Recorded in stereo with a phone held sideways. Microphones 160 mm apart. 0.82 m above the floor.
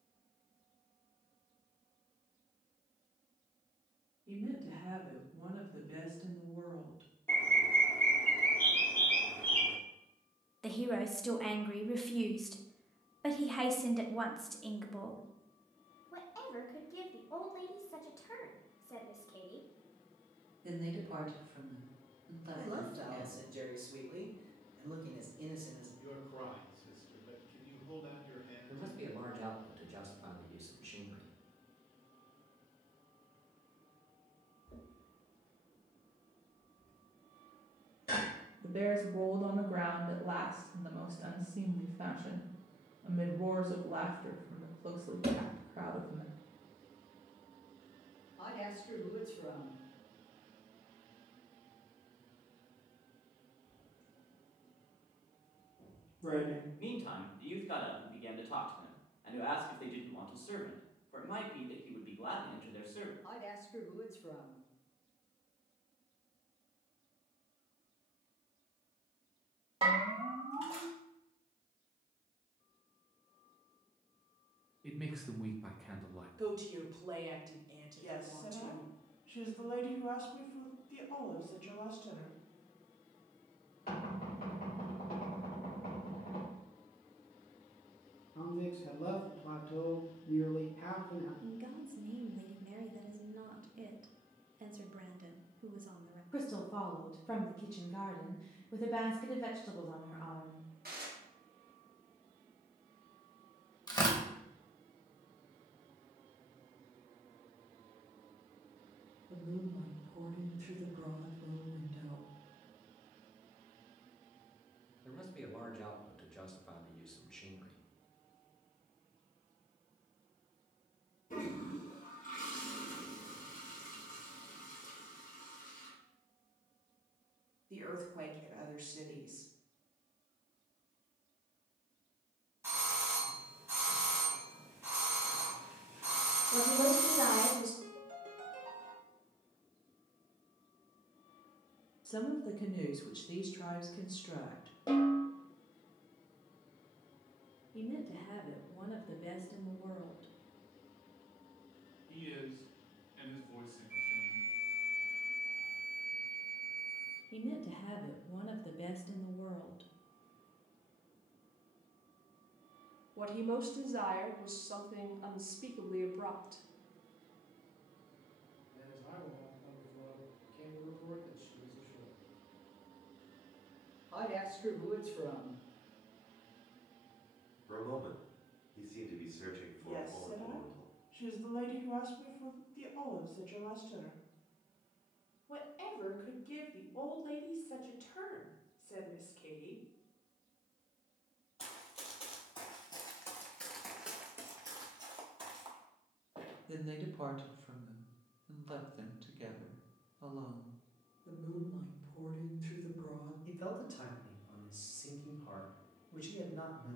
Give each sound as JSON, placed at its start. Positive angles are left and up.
{"t": 4.3, "sound": "a woman speaking", "side_deg": -50, "distance_m": 1.6}
{"t": 7.3, "sound": "a bird", "side_deg": 15, "distance_m": 0.9}
{"t": 10.6, "sound": "a woman speaking", "side_deg": 0, "distance_m": 0.5}
{"t": 16.1, "sound": "a woman speaking", "side_deg": 20, "distance_m": 0.7}
{"t": 20.6, "sound": "a woman speaking", "side_deg": -65, "distance_m": 1.6}
{"t": 22.6, "sound": "a man speaking", "side_deg": -70, "distance_m": 1.3}
{"t": 26.0, "sound": "a man speaking", "side_deg": 60, "distance_m": 2.0}
{"t": 28.7, "sound": "a man speaking", "side_deg": -45, "distance_m": 1.3}
{"t": 34.7, "sound": "knocking", "side_deg": 75, "distance_m": 1.5}
{"t": 38.6, "sound": "a woman speaking", "side_deg": -50, "distance_m": 0.6}
{"t": 45.2, "sound": "a thud", "side_deg": -85, "distance_m": 1.4}
{"t": 48.4, "sound": "a woman speaking", "side_deg": 55, "distance_m": 1.8}
{"t": 53.7, "sound": "writing", "side_deg": 50, "distance_m": 1.7}
{"t": 56.8, "sound": "a man speaking", "side_deg": 80, "distance_m": 1.8}
{"t": 63.2, "sound": "a woman speaking", "side_deg": 15, "distance_m": 0.7}
{"t": 69.8, "sound": "a bell", "side_deg": -40, "distance_m": 1.4}
{"t": 74.8, "sound": "a man speaking", "side_deg": 0, "distance_m": 0.5}
{"t": 76.4, "sound": "a woman speaking", "side_deg": -25, "distance_m": 0.8}
{"t": 78.0, "sound": "a woman speaking", "side_deg": 50, "distance_m": 1.2}
{"t": 83.9, "sound": "knocking", "side_deg": 70, "distance_m": 2.0}
{"t": 88.3, "sound": "a man speaking", "side_deg": 50, "distance_m": 0.6}
{"t": 91.4, "sound": "a woman speaking", "side_deg": -60, "distance_m": 0.6}
{"t": 96.3, "sound": "a woman speaking", "side_deg": 20, "distance_m": 0.7}
{"t": 100.8, "sound": "dishes clattering", "side_deg": -75, "distance_m": 0.9}
{"t": 103.9, "sound": "tearing paper", "side_deg": 25, "distance_m": 0.8}
{"t": 109.3, "sound": "a woman speaking", "side_deg": -45, "distance_m": 1.4}
{"t": 115.0, "sound": "a man speaking", "side_deg": 5, "distance_m": 1.0}
{"t": 121.3, "sound": "a toilet flushing", "side_deg": 55, "distance_m": 0.9}
{"t": 127.7, "sound": "a woman speaking", "side_deg": -60, "distance_m": 1.3}
{"t": 132.6, "sound": "a doorbell", "side_deg": -15, "distance_m": 1.3}
{"t": 136.5, "sound": "a woman speaking", "side_deg": -50, "distance_m": 1.6}
{"t": 137.8, "sound": "a piano", "side_deg": -50, "distance_m": 0.6}
{"t": 142.1, "sound": "a woman speaking", "side_deg": 30, "distance_m": 0.8}
{"t": 144.9, "sound": "a snare drum", "side_deg": 25, "distance_m": 0.8}
{"t": 147.7, "sound": "a woman speaking", "side_deg": 40, "distance_m": 1.0}
{"t": 152.1, "sound": "a man speaking", "side_deg": 75, "distance_m": 1.6}
{"t": 153.9, "sound": "a flute", "side_deg": -10, "distance_m": 0.8}
{"t": 157.3, "sound": "a woman speaking", "side_deg": 40, "distance_m": 0.6}
{"t": 163.2, "sound": "a woman speaking", "side_deg": -65, "distance_m": 0.7}
{"t": 168.7, "sound": "a man speaking", "side_deg": 70, "distance_m": 1.6}
{"t": 174.1, "sound": "a woman speaking", "side_deg": -15, "distance_m": 0.8}
{"t": 177.7, "sound": "a man speaking", "side_deg": 70, "distance_m": 2.0}
{"t": 179.8, "sound": "a woman speaking", "side_deg": 60, "distance_m": 1.3}
{"t": 185.5, "sound": "a woman speaking", "side_deg": 50, "distance_m": 1.2}
{"t": 191.6, "sound": "running footsteps", "side_deg": 45, "distance_m": 1.3}
{"t": 196.7, "sound": "a woman speaking", "side_deg": -40, "distance_m": 0.7}
{"t": 201.2, "sound": "a woman speaking", "side_deg": 70, "distance_m": 1.5}
{"t": 203.4, "sound": "a man speaking", "side_deg": 55, "distance_m": 1.4}